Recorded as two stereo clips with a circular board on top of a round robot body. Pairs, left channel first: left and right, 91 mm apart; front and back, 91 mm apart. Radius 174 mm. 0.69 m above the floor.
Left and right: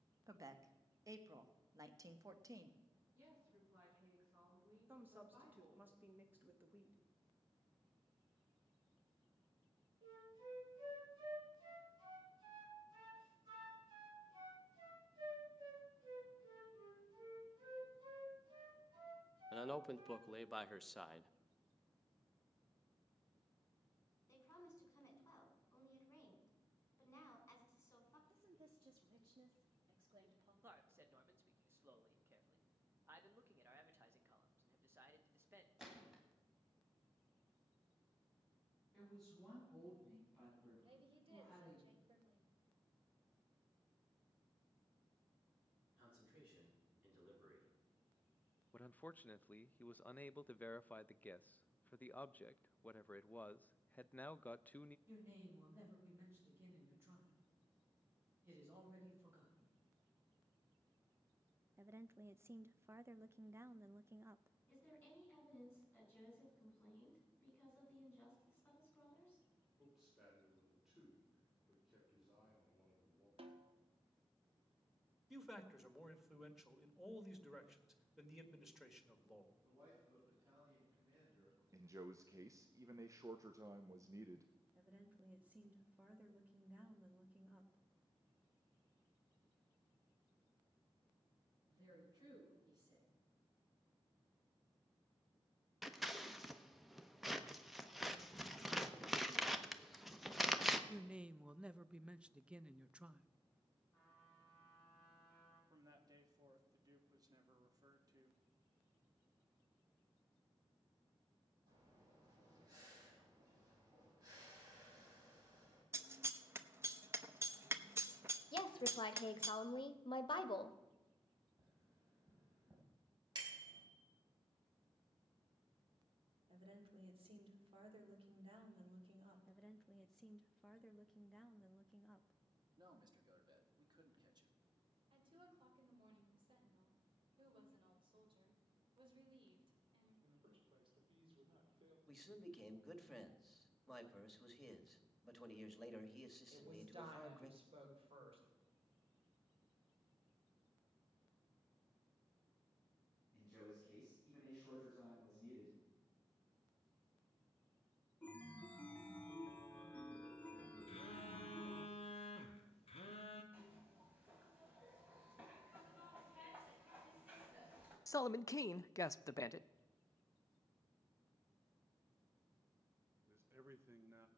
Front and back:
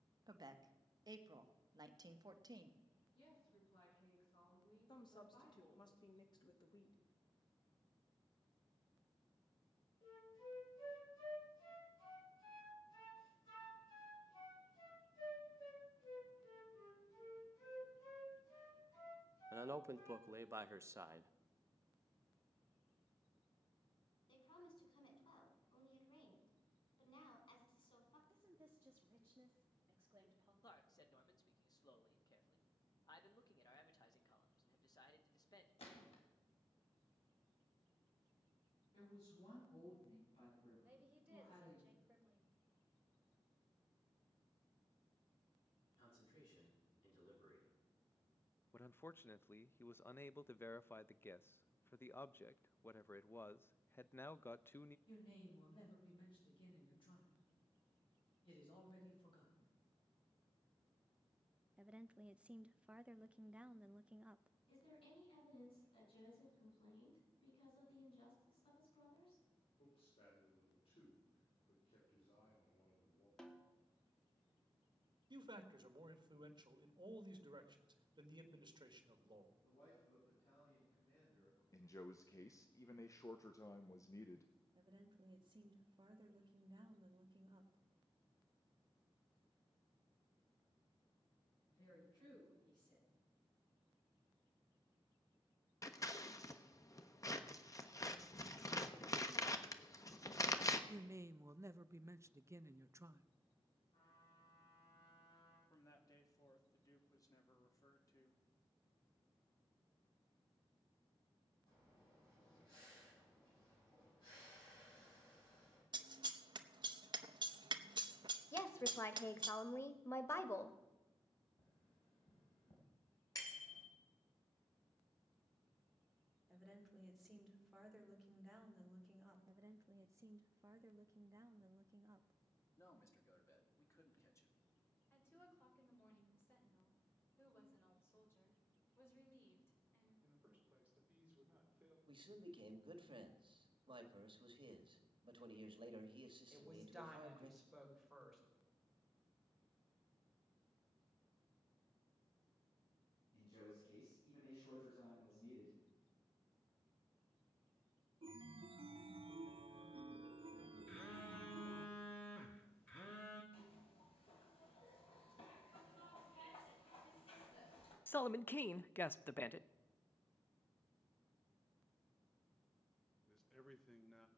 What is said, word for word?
Quebec, April nineteen fourteen. Yes, replied Haig solemnly. Some substitute must be mixed with the wheat. An unopened book lay by her side. They promised to come at twelve, only it rained. But now, as it is so far... Isn't this just richness? Exclaimed Paul. Clark, said Norman, speaking slowly and carefully. I've been looking at our advertising columns and have decided to dispense. There was one old named Butler. Maybe he did, said Jane Berkeley. Concentration in delivery. But unfortunately, he was unable to verify the guess, for the object, whatever it was, had now got too near. Your name will never be mentioned again in your trial. It is already forgotten. Evidently, it seemed farther looking down than looking up. Is there any evidence that Joseph complained because of the injustice of his brothers? Hope spat a little too, but kept his eye on one of the women. Few factors are more influential in all these directions than the administration of law. The wife of a battalion commander. In Joe's case, even a shorter time was needed. Evidently, it seemed farther looking down than looking up. Very true, he said. Your name will never be mentioned again in your trial. From that day forth, the Duke was never referred to. Yes, replied Haig solemnly, my Bible. Evidently, it seemed farther looking down than looking up. Evidently, it seemed farther looking down than looking up. No, Mister Go-to-Bed, we couldn't catch him. At two o'clock in the morning, the sentinel, who was an old soldier, was relieved, and... In the first place, the bees would not fail. We soon became good friends. My purse was his, but twenty years later, he assisted me to a far great... It was Diamond who spoke first. In Joe's case, even a shorter time was needed. Solomon Kane, gasped the bandit. Is everything now?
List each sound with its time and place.
0.3 s a woman speaking: 140° right, 1.4 m
3.1 s a woman speaking: 20° right, 8 m
4.9 s a woman speaking: 25° right, 1.7 m
10.0 s a flute: 45° right, 4 m
16.7 s a flute: 55° right, 4 m
19.5 s a man speaking: 175° left, 0.8 m
24.3 s a woman speaking: 25° left, 3.5 m
28.3 s a woman speaking: 115° right, 1.5 m
30.6 s a man speaking: 30° right, 1.7 m
35.8 s a gunshot: 5° right, 2.5 m
38.9 s a woman speaking: straight ahead, 9 m
40.8 s a woman speaking: 105° right, 2.5 m
46.0 s a man speaking: 15° right, 8 m
48.7 s a man speaking: 35° left, 0.5 m
55.1 s a man speaking: 25° right, 6 m
61.8 s a woman speaking: 115° right, 0.6 m
64.7 s a woman speaking: 15° left, 9 m
69.8 s a man speaking: 5° right, 4 m
73.4 s a snare drum: 80° right, 1.4 m
75.3 s a man speaking: straight behind, 1.9 m
79.6 s a man speaking: 25° right, 6.5 m
81.7 s a man speaking: 45° right, 0.9 m
84.8 s a woman speaking: 160° right, 1.5 m
91.7 s a woman speaking: 40° right, 6.5 m
95.8 s scissors: 5° right, 1.2 m
100.9 s a man speaking: 160° right, 0.8 m
103.9 s a trumpet: 5° right, 7 m
105.7 s a man speaking: 45° right, 2 m
111.7 s breathing: 35° right, 9 m
115.9 s scissors: 150° right, 0.9 m
118.5 s a woman speaking: 60° left, 1.0 m
121.6 s tapping: 30° right, 3.5 m
123.3 s a bicycle bell: 50° right, 3 m
126.5 s a woman speaking: 90° right, 3 m
129.5 s a woman speaking: 175° left, 0.9 m
132.8 s a man speaking: 55° right, 2.5 m
135.1 s a woman speaking: 65° right, 3.5 m
140.2 s a man speaking: 105° right, 3 m
142.1 s a man speaking: 175° left, 1.8 m
146.5 s a woman speaking: 90° right, 3 m
153.3 s a man speaking: 5° left, 8.5 m
158.2 s a chime: 165° left, 0.7 m
160.9 s a phone buzzing: 70° left, 0.6 m
163.5 s a zipper: 15° right, 2.5 m
168.1 s a man speaking: 60° left, 0.5 m
173.3 s a man speaking: 80° right, 1.0 m